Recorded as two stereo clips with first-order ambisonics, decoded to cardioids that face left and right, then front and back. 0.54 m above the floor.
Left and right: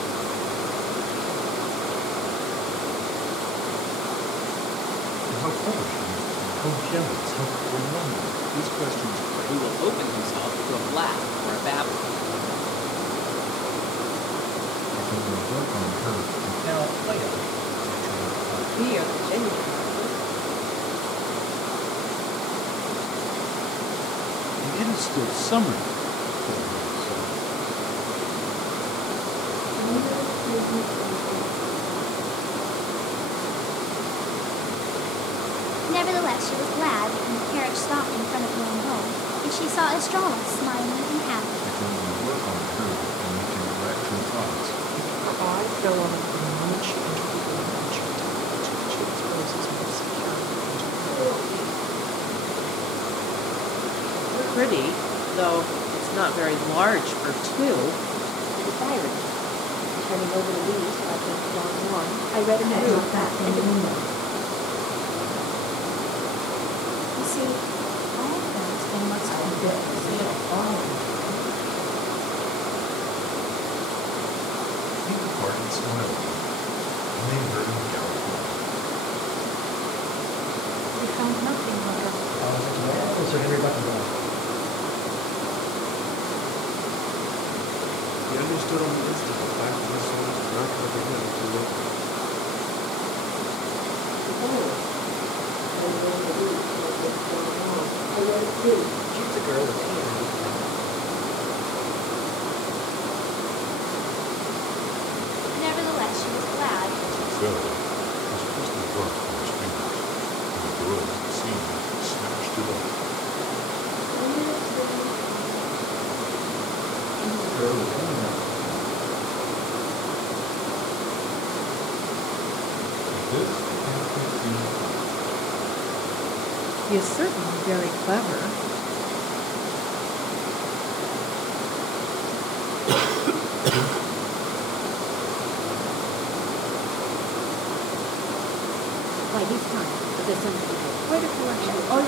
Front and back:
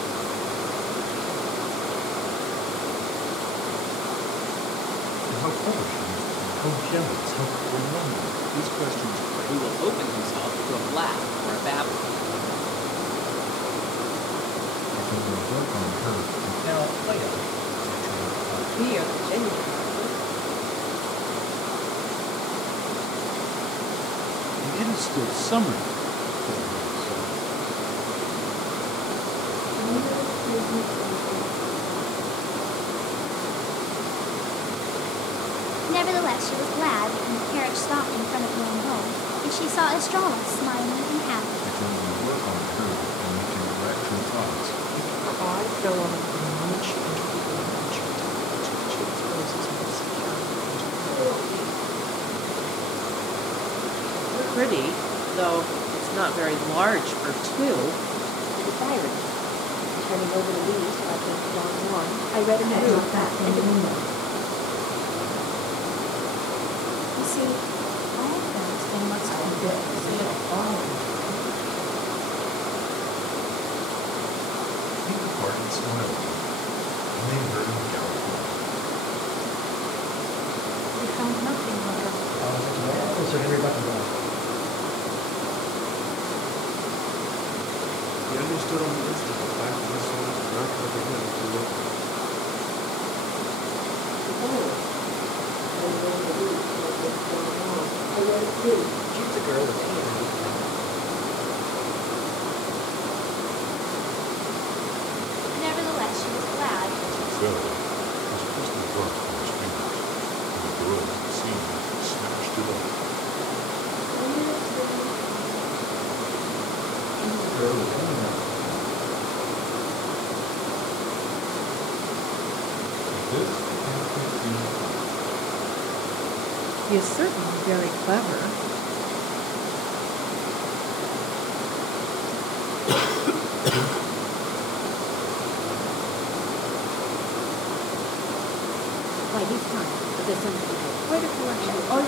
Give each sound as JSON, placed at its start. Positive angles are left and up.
{"t": 5.3, "sound": "a man speaking", "azimuth_deg": 10, "distance_m": 2.5}
{"t": 7.7, "sound": "a man speaking", "azimuth_deg": 180, "distance_m": 0.8}
{"t": 9.4, "sound": "a man speaking", "azimuth_deg": 75, "distance_m": 1.2}
{"t": 14.9, "sound": "a man speaking", "azimuth_deg": 20, "distance_m": 3.0}
{"t": 16.6, "sound": "a man speaking", "azimuth_deg": -25, "distance_m": 3.0}
{"t": 18.7, "sound": "a woman speaking", "azimuth_deg": 50, "distance_m": 2.0}
{"t": 24.6, "sound": "a man speaking", "azimuth_deg": 95, "distance_m": 0.7}
{"t": 29.7, "sound": "a woman speaking", "azimuth_deg": 65, "distance_m": 6.0}
{"t": 35.9, "sound": "a woman speaking", "azimuth_deg": 30, "distance_m": 0.9}
{"t": 41.6, "sound": "a man speaking", "azimuth_deg": -10, "distance_m": 3.0}
{"t": 45.2, "sound": "a woman speaking", "azimuth_deg": -85, "distance_m": 1.5}
{"t": 51.0, "sound": "a woman speaking", "azimuth_deg": 60, "distance_m": 6.5}
{"t": 54.5, "sound": "a woman speaking", "azimuth_deg": 110, "distance_m": 0.9}
{"t": 58.6, "sound": "a woman speaking", "azimuth_deg": 30, "distance_m": 1.4}
{"t": 62.6, "sound": "a woman speaking", "azimuth_deg": 50, "distance_m": 5.5}
{"t": 67.2, "sound": "a woman speaking", "azimuth_deg": 35, "distance_m": 3.0}
{"t": 69.3, "sound": "a woman speaking", "azimuth_deg": 110, "distance_m": 3.5}
{"t": 75.1, "sound": "a man speaking", "azimuth_deg": 50, "distance_m": 3.5}
{"t": 81.0, "sound": "a woman speaking", "azimuth_deg": -85, "distance_m": 1.9}
{"t": 82.3, "sound": "a man speaking", "azimuth_deg": 65, "distance_m": 4.0}
{"t": 88.3, "sound": "a man speaking", "azimuth_deg": 85, "distance_m": 1.6}
{"t": 94.2, "sound": "a woman speaking", "azimuth_deg": 60, "distance_m": 9.5}
{"t": 99.1, "sound": "a man speaking", "azimuth_deg": 35, "distance_m": 2.0}
{"t": 105.6, "sound": "a woman speaking", "azimuth_deg": 90, "distance_m": 1.8}
{"t": 107.1, "sound": "a man speaking", "azimuth_deg": 165, "distance_m": 1.6}
{"t": 114.0, "sound": "a woman speaking", "azimuth_deg": 70, "distance_m": 8.0}
{"t": 117.2, "sound": "a man speaking", "azimuth_deg": 15, "distance_m": 4.0}
{"t": 123.1, "sound": "a man speaking", "azimuth_deg": 65, "distance_m": 3.0}
{"t": 126.9, "sound": "a woman speaking", "azimuth_deg": 170, "distance_m": 1.1}
{"t": 132.9, "sound": "a cough", "azimuth_deg": -55, "distance_m": 1.8}
{"t": 139.3, "sound": "a woman speaking", "azimuth_deg": -65, "distance_m": 1.2}
{"t": 141.1, "sound": "a woman speaking", "azimuth_deg": -65, "distance_m": 1.1}